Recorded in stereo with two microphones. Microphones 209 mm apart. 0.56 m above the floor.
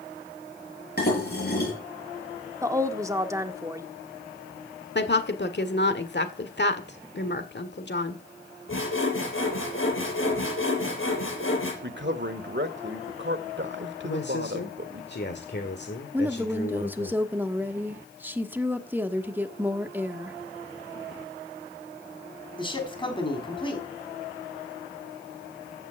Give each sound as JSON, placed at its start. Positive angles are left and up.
{"t": 1.0, "sound": "dishes clattering", "side_deg": 50, "distance_m": 7.5}
{"t": 2.6, "sound": "a woman speaking", "side_deg": -15, "distance_m": 1.3}
{"t": 5.0, "sound": "a woman speaking", "side_deg": 55, "distance_m": 1.6}
{"t": 8.7, "sound": "sawing", "side_deg": 80, "distance_m": 6.5}
{"t": 11.8, "sound": "a man speaking", "side_deg": -60, "distance_m": 1.6}
{"t": 14.0, "sound": "a man speaking", "side_deg": 55, "distance_m": 1.6}
{"t": 16.1, "sound": "a woman speaking", "side_deg": -10, "distance_m": 1.1}
{"t": 22.6, "sound": "a man speaking", "side_deg": 25, "distance_m": 4.0}